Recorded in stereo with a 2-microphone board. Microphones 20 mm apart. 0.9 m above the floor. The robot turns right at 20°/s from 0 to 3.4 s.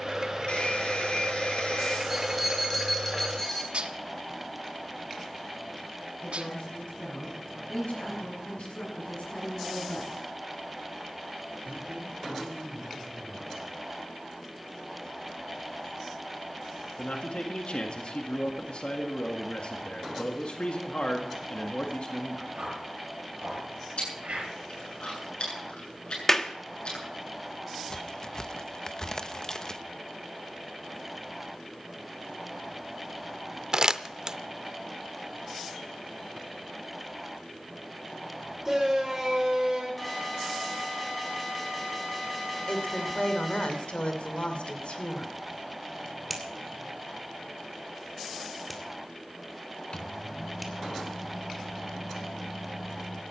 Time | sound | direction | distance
0.5 | a hair dryer | 95° left | 6 m
2.1 | keys jangling | 15° right (ahead or behind) | 4 m
3.7 | dishes clattering | 80° right | 1.1 m
6.2 | a woman speaking | 80° left | 10 m
11.7 | a man speaking | 85° right | 8 m
17.0 | a man speaking | 65° left (ahead or behind) | 1.7 m
22.5 | a whoosh | 85° right | 6.5 m
24.0 | chewing | 55° left (ahead or behind) | 9 m
26.3 | a clap | 25° left (ahead or behind) | 1.1 m
27.9 | a crack | 35° left (ahead or behind) | 0.9 m
33.7 | crumpling | 35° right (ahead or behind) | 0.6 m
38.6 | a shout | 25° right (ahead or behind) | 3 m
40.0 | an alarm | 15° left (ahead or behind) | 3 m
42.7 | a woman speaking | 85° left | 2.5 m
46.3 | a finger snap | 5° right (ahead or behind) | 2.5 m
49.9 | a microwave | 55° left (ahead or behind) | 0.7 m